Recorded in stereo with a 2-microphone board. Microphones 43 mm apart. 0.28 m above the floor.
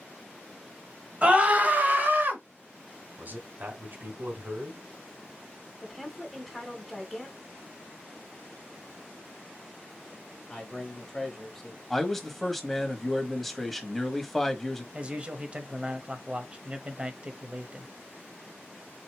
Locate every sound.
1.2 s a scream: 30° right (ahead or behind), 1.6 m; by 2.4 s 50° right (ahead or behind), 2 m
3.2 s a man speaking: 45° right (ahead or behind), 2 m
5.8 s a woman speaking: 5° left (ahead or behind), 1.2 m
10.5 s a man speaking: 10° left (ahead or behind), 1.4 m
11.9 s a man speaking: 5° left (ahead or behind), 1.3 m
14.9 s a man speaking: 25° right (ahead or behind), 1.0 m